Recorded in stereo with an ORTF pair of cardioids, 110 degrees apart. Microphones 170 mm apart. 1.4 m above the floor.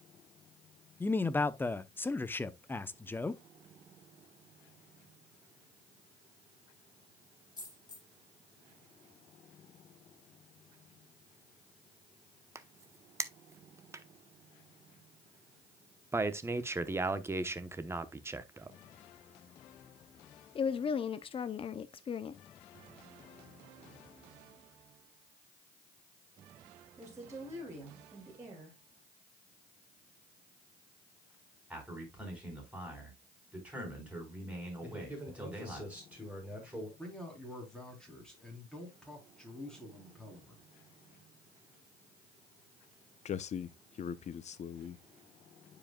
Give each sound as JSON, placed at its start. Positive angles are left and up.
{"t": 1.0, "sound": "a man speaking", "azimuth_deg": 10, "distance_m": 0.7}
{"t": 7.6, "sound": "a dropped coin", "azimuth_deg": 25, "distance_m": 6.5}
{"t": 12.6, "sound": "a crack", "azimuth_deg": -15, "distance_m": 0.7}
{"t": 16.1, "sound": "a man speaking", "azimuth_deg": -15, "distance_m": 0.9}
{"t": 20.6, "sound": "a woman speaking", "azimuth_deg": 35, "distance_m": 0.6}
{"t": 27.0, "sound": "a woman speaking", "azimuth_deg": -15, "distance_m": 3.0}
{"t": 31.7, "sound": "a man speaking", "azimuth_deg": -10, "distance_m": 4.5}
{"t": 34.8, "sound": "a man speaking", "azimuth_deg": -10, "distance_m": 5.0}
{"t": 37.0, "sound": "a man speaking", "azimuth_deg": 5, "distance_m": 3.5}
{"t": 43.2, "sound": "a man speaking", "azimuth_deg": 45, "distance_m": 0.7}